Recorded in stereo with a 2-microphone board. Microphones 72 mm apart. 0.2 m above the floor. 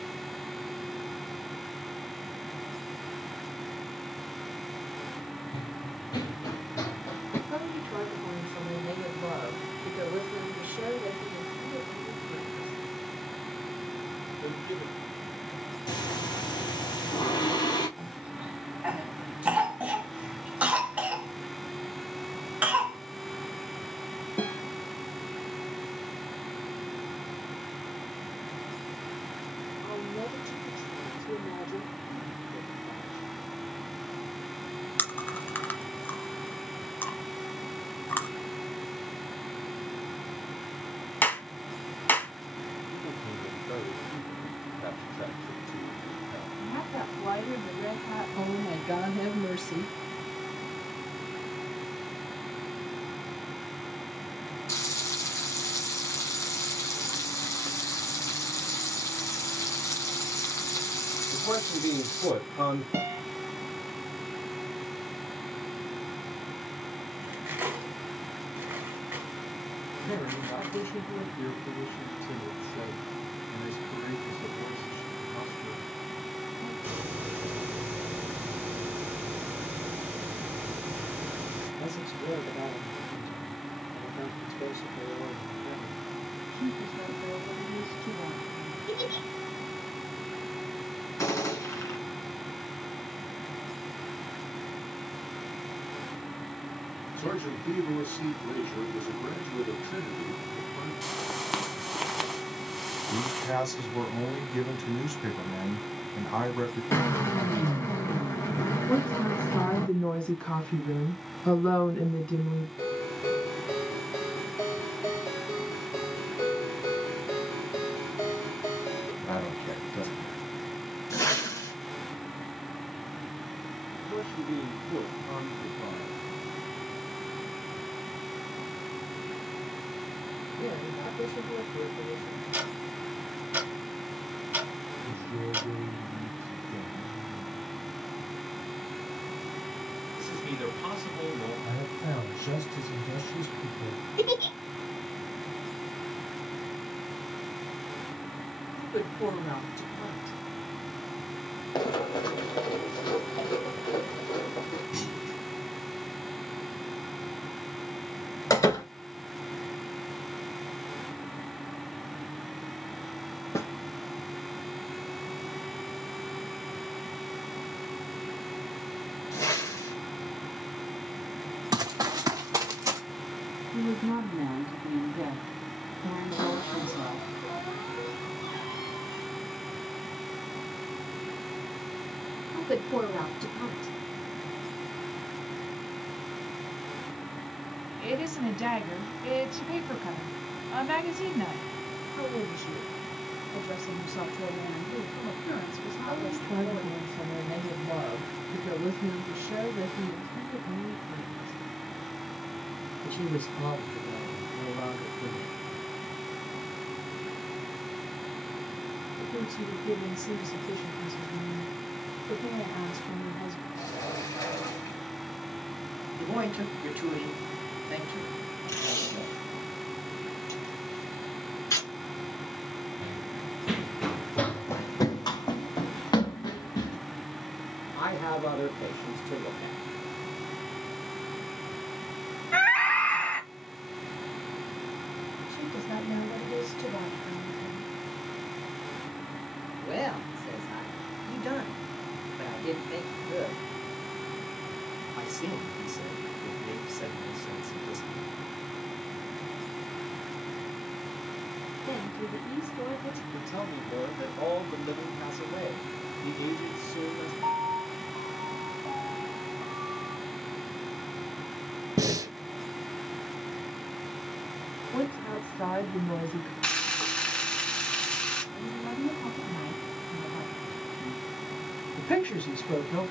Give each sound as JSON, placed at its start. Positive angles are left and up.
{"t": 5.5, "sound": "running footsteps", "side_deg": 75, "distance_m": 0.7}
{"t": 7.5, "sound": "a woman speaking", "side_deg": -25, "distance_m": 1.7}
{"t": 14.4, "sound": "a man speaking", "side_deg": 50, "distance_m": 3.0}
{"t": 15.9, "sound": "breathing", "side_deg": 80, "distance_m": 1.6}
{"t": 18.0, "sound": "a cough", "side_deg": -20, "distance_m": 1.3}
{"t": 24.4, "sound": "a guitar", "side_deg": 25, "distance_m": 0.9}
{"t": 29.8, "sound": "a woman speaking", "side_deg": 65, "distance_m": 3.0}
{"t": 35.0, "sound": "chewing", "side_deg": 30, "distance_m": 0.7}
{"t": 41.2, "sound": "a clap", "side_deg": 25, "distance_m": 0.9}
{"t": 42.9, "sound": "a man speaking", "side_deg": 55, "distance_m": 3.5}
{"t": 46.6, "sound": "a woman speaking", "side_deg": 50, "distance_m": 2.0}
{"t": 48.4, "sound": "a woman speaking", "side_deg": 5, "distance_m": 1.4}
{"t": 54.7, "sound": "frying", "side_deg": 45, "distance_m": 0.9}
{"t": 61.3, "sound": "a man speaking", "side_deg": 55, "distance_m": 3.5}
{"t": 62.9, "sound": "a guitar", "side_deg": -35, "distance_m": 0.9}
{"t": 67.2, "sound": "cutlery clinking", "side_deg": -30, "distance_m": 1.0}
{"t": 70.0, "sound": "a man speaking", "side_deg": 35, "distance_m": 1.7}
{"t": 76.8, "sound": "a hiss", "side_deg": -25, "distance_m": 1.9}
{"t": 81.8, "sound": "a man speaking", "side_deg": 55, "distance_m": 3.0}
{"t": 86.5, "sound": "a woman speaking", "side_deg": -30, "distance_m": 1.2}
{"t": 88.9, "sound": "a giggle", "side_deg": 65, "distance_m": 2.5}
{"t": 91.2, "sound": "a gunshot", "side_deg": 50, "distance_m": 1.6}
{"t": 97.2, "sound": "a man speaking", "side_deg": 30, "distance_m": 2.0}
{"t": 101.0, "sound": "a whoosh", "side_deg": 0, "distance_m": 0.8}
{"t": 103.1, "sound": "a man speaking", "side_deg": 0, "distance_m": 1.0}
{"t": 106.9, "sound": "a drill", "side_deg": 40, "distance_m": 1.9}
{"t": 108.9, "sound": "a woman speaking", "side_deg": 15, "distance_m": 2.5}
{"t": 112.8, "sound": "a ringtone", "side_deg": 45, "distance_m": 3.0}
{"t": 119.2, "sound": "a man speaking", "side_deg": 25, "distance_m": 1.5}
{"t": 121.1, "sound": "a whoosh", "side_deg": 45, "distance_m": 2.5}
{"t": 123.9, "sound": "a man speaking", "side_deg": 30, "distance_m": 1.4}
{"t": 130.6, "sound": "a man speaking", "side_deg": 70, "distance_m": 3.0}
{"t": 132.5, "sound": "ticking", "side_deg": -25, "distance_m": 2.5}
{"t": 135.0, "sound": "a man speaking", "side_deg": -35, "distance_m": 2.0}
{"t": 140.2, "sound": "a man speaking", "side_deg": -10, "distance_m": 1.9}
{"t": 141.6, "sound": "a man speaking", "side_deg": 55, "distance_m": 3.5}
{"t": 144.2, "sound": "a giggle", "side_deg": 45, "distance_m": 2.0}
{"t": 148.8, "sound": "a woman speaking", "side_deg": 45, "distance_m": 3.0}
{"t": 151.8, "sound": "running footsteps", "side_deg": 75, "distance_m": 0.6}
{"t": 154.9, "sound": "a clunk", "side_deg": -5, "distance_m": 1.0}
{"t": 158.5, "sound": "a door slam", "side_deg": 55, "distance_m": 2.5}
{"t": 163.6, "sound": "a snare drum", "side_deg": 45, "distance_m": 0.7}
{"t": 169.3, "sound": "a whoosh", "side_deg": 50, "distance_m": 3.0}
{"t": 171.7, "sound": "running footsteps", "side_deg": -65, "distance_m": 0.7}
{"t": 173.7, "sound": "a woman speaking", "side_deg": -25, "distance_m": 1.3}
{"t": 176.3, "sound": "a cupboard door", "side_deg": 70, "distance_m": 2.5}
{"t": 182.5, "sound": "a woman speaking", "side_deg": 10, "distance_m": 1.7}
{"t": 188.0, "sound": "a woman speaking", "side_deg": -10, "distance_m": 1.0}
{"t": 192.2, "sound": "a woman speaking", "side_deg": 55, "distance_m": 1.9}
{"t": 196.1, "sound": "a woman speaking", "side_deg": -35, "distance_m": 1.8}
{"t": 203.0, "sound": "a man speaking", "side_deg": 20, "distance_m": 1.7}
{"t": 209.2, "sound": "a woman speaking", "side_deg": 70, "distance_m": 3.5}
{"t": 213.7, "sound": "a sliding door", "side_deg": 65, "distance_m": 3.5}
{"t": 216.2, "sound": "a man speaking", "side_deg": -20, "distance_m": 1.7}
{"t": 218.7, "sound": "tape being pulled", "side_deg": 50, "distance_m": 3.0}
{"t": 223.0, "sound": "running footsteps", "side_deg": -15, "distance_m": 1.4}
{"t": 227.9, "sound": "a man speaking", "side_deg": 50, "distance_m": 2.5}
{"t": 232.5, "sound": "a scream", "side_deg": 20, "distance_m": 1.1}
{"t": 235.5, "sound": "a woman speaking", "side_deg": 55, "distance_m": 3.5}
{"t": 239.8, "sound": "a man speaking", "side_deg": 5, "distance_m": 1.8}
{"t": 245.2, "sound": "a man speaking", "side_deg": -5, "distance_m": 1.7}
{"t": 251.9, "sound": "a woman speaking", "side_deg": 35, "distance_m": 1.9}
{"t": 253.3, "sound": "a man speaking", "side_deg": 55, "distance_m": 2.5}
{"t": 257.4, "sound": "a piano", "side_deg": -30, "distance_m": 0.9}
{"t": 262.0, "sound": "breathing", "side_deg": -55, "distance_m": 0.6}
{"t": 264.9, "sound": "a woman speaking", "side_deg": 25, "distance_m": 1.1}
{"t": 266.6, "sound": "frying", "side_deg": 15, "distance_m": 1.2}
{"t": 268.5, "sound": "a woman speaking", "side_deg": 55, "distance_m": 2.5}
{"t": 272.0, "sound": "a woman speaking", "side_deg": 20, "distance_m": 1.0}